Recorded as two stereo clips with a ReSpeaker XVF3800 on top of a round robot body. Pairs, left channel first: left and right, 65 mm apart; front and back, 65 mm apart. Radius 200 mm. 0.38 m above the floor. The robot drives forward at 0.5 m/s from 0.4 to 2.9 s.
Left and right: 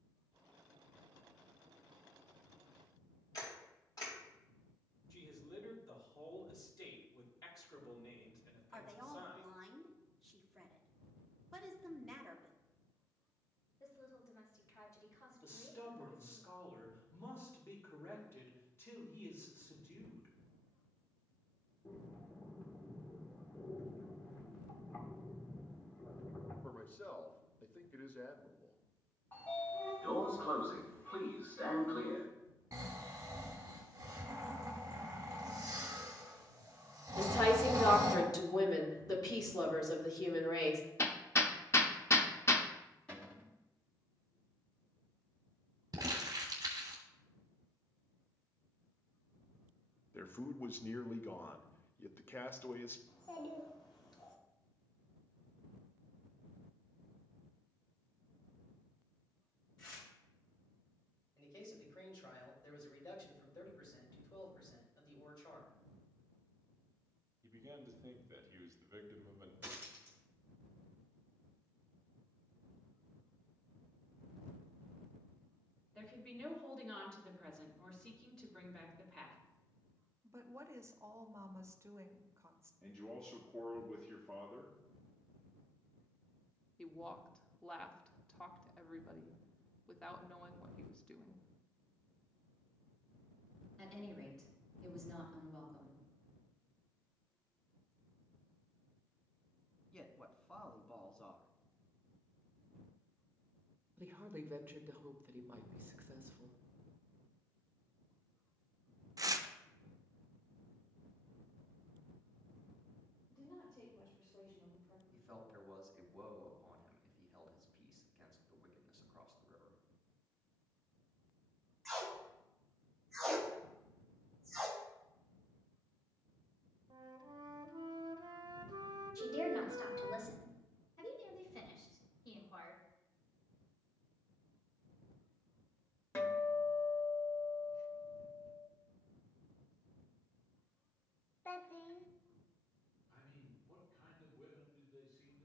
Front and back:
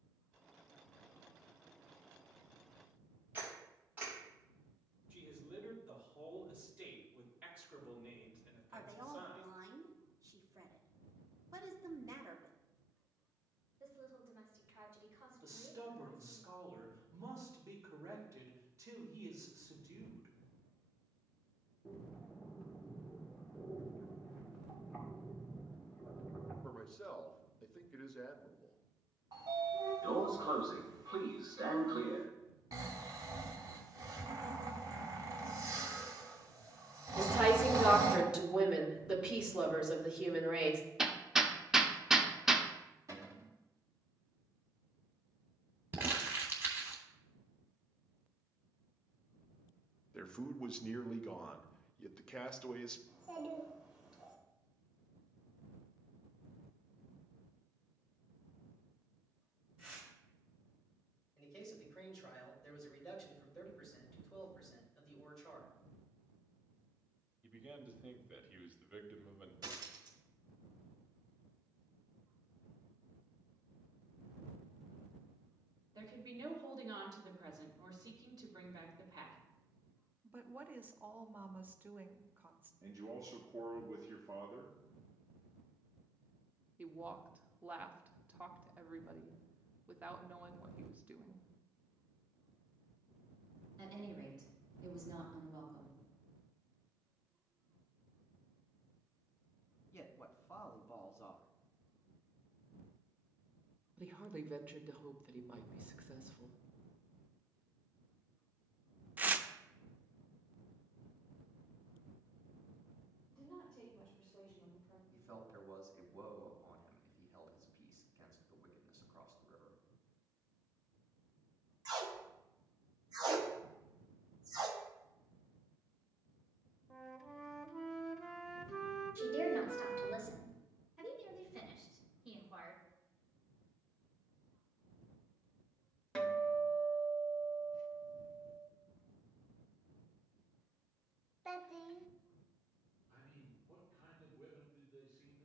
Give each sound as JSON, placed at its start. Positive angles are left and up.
{"t": 3.3, "sound": "a camera shutter", "azimuth_deg": 115, "distance_m": 3.0}
{"t": 5.1, "sound": "a man speaking", "azimuth_deg": 110, "distance_m": 2.5}
{"t": 8.7, "sound": "a woman speaking", "azimuth_deg": 180, "distance_m": 1.3}
{"t": 13.8, "sound": "a woman speaking", "azimuth_deg": 125, "distance_m": 2.0}
{"t": 15.4, "sound": "a man speaking", "azimuth_deg": 140, "distance_m": 1.9}
{"t": 21.9, "sound": "breathing", "azimuth_deg": 95, "distance_m": 2.0}
{"t": 26.6, "sound": "a man speaking", "azimuth_deg": 65, "distance_m": 1.1}
{"t": 29.3, "sound": "a sliding door", "azimuth_deg": 155, "distance_m": 1.0}
{"t": 32.7, "sound": "snoring", "azimuth_deg": -145, "distance_m": 1.1}
{"t": 37.2, "sound": "a woman speaking", "azimuth_deg": 100, "distance_m": 2.5}
{"t": 41.0, "sound": "hammering", "azimuth_deg": 95, "distance_m": 1.0}
{"t": 43.1, "sound": "a cupboard door", "azimuth_deg": 165, "distance_m": 2.0}
{"t": 45.9, "sound": "crumpling", "azimuth_deg": -120, "distance_m": 0.5}
{"t": 50.1, "sound": "a man speaking", "azimuth_deg": 65, "distance_m": 0.9}
{"t": 53.1, "sound": "a child speaking", "azimuth_deg": 100, "distance_m": 2.0}
{"t": 59.8, "sound": "tearing paper", "azimuth_deg": 105, "distance_m": 4.0}
{"t": 61.4, "sound": "a man speaking", "azimuth_deg": 80, "distance_m": 3.0}
{"t": 67.4, "sound": "a man speaking", "azimuth_deg": -115, "distance_m": 1.3}
{"t": 69.6, "sound": "a dropped coin", "azimuth_deg": -155, "distance_m": 1.3}
{"t": 76.0, "sound": "a woman speaking", "azimuth_deg": 170, "distance_m": 2.0}
{"t": 80.2, "sound": "a woman speaking", "azimuth_deg": -125, "distance_m": 1.1}
{"t": 82.8, "sound": "a man speaking", "azimuth_deg": 165, "distance_m": 1.1}
{"t": 86.8, "sound": "a woman speaking", "azimuth_deg": 150, "distance_m": 1.0}
{"t": 93.8, "sound": "a woman speaking", "azimuth_deg": 170, "distance_m": 3.5}
{"t": 99.9, "sound": "a man speaking", "azimuth_deg": 30, "distance_m": 1.3}
{"t": 104.0, "sound": "a woman speaking", "azimuth_deg": -130, "distance_m": 1.1}
{"t": 109.2, "sound": "tearing paper", "azimuth_deg": -115, "distance_m": 0.6}
{"t": 113.3, "sound": "a woman speaking", "azimuth_deg": 75, "distance_m": 2.5}
{"t": 115.1, "sound": "a man speaking", "azimuth_deg": 180, "distance_m": 2.5}
{"t": 121.8, "sound": "tape being pulled", "azimuth_deg": 180, "distance_m": 1.2}
{"t": 126.9, "sound": "a flute", "azimuth_deg": -95, "distance_m": 0.6}
{"t": 129.2, "sound": "a woman speaking", "azimuth_deg": 120, "distance_m": 2.5}
{"t": 131.0, "sound": "a woman speaking", "azimuth_deg": 100, "distance_m": 3.0}
{"t": 136.2, "sound": "a guitar", "azimuth_deg": 65, "distance_m": 1.2}
{"t": 141.4, "sound": "a child speaking", "azimuth_deg": 105, "distance_m": 0.9}
{"t": 143.1, "sound": "a man speaking", "azimuth_deg": 105, "distance_m": 4.0}